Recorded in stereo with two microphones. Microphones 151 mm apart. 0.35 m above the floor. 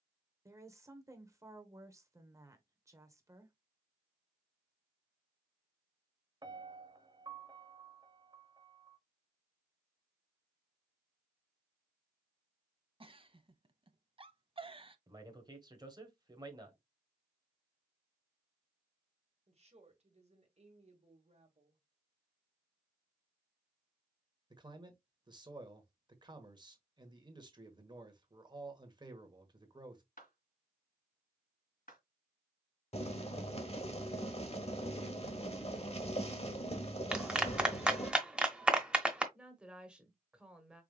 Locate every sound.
0.5 s a woman speaking: 20° right (ahead or behind), 1.1 m
6.4 s a piano: 30° right (ahead or behind), 0.8 m
13.0 s a giggle: 40° right (ahead or behind), 0.5 m
15.1 s a man speaking: 25° right (ahead or behind), 1.3 m
19.5 s a woman speaking: 45° right (ahead or behind), 1.8 m
24.5 s a man speaking: 30° right (ahead or behind), 1.2 m
30.2 s a clap: 70° left (ahead or behind), 2.5 m
32.9 s boiling: 45° left (ahead or behind), 1.0 m
37.1 s a clap: 10° right (ahead or behind), 1.1 m
39.3 s a woman speaking: 5° right (ahead or behind), 1.4 m